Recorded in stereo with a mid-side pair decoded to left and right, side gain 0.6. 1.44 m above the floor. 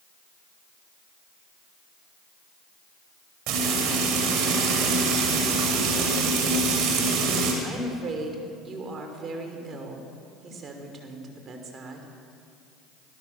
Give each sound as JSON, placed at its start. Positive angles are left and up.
{"t": 3.5, "sound": "frying", "azimuth_deg": -65, "distance_m": 6.0}
{"t": 7.6, "sound": "a woman speaking", "azimuth_deg": -40, "distance_m": 5.5}